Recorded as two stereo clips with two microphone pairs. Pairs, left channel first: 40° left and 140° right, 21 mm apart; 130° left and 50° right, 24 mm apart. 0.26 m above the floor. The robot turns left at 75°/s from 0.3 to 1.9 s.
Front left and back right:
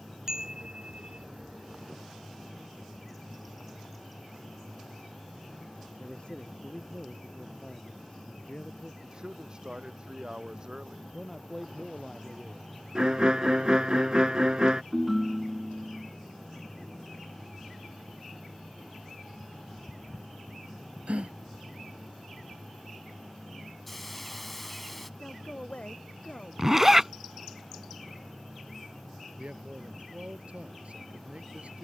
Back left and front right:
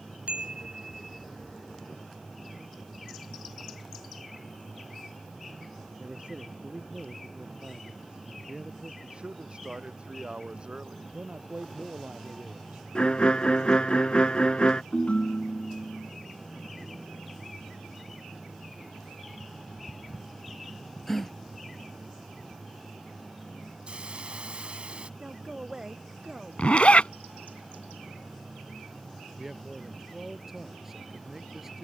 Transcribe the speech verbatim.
Should have started three hours early. Then I played more like it is. Now go away. Go. We have more than twelve tons that could make this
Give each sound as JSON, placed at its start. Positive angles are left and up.
{"t": 0.3, "sound": "a chime", "azimuth_deg": -75}
{"t": 6.0, "sound": "a man speaking", "azimuth_deg": -5}
{"t": 9.0, "sound": "a man speaking", "azimuth_deg": -90}
{"t": 11.1, "sound": "a man speaking", "azimuth_deg": -45}
{"t": 12.9, "sound": "a violin", "azimuth_deg": 170}
{"t": 14.9, "sound": "a ringtone", "azimuth_deg": 135}
{"t": 21.1, "sound": "a gasp", "azimuth_deg": -150}
{"t": 23.9, "sound": "a hiss", "azimuth_deg": -45}
{"t": 25.2, "sound": "a man speaking", "azimuth_deg": 15}
{"t": 26.6, "sound": "a zipper", "azimuth_deg": 150}
{"t": 29.4, "sound": "a man speaking", "azimuth_deg": -120}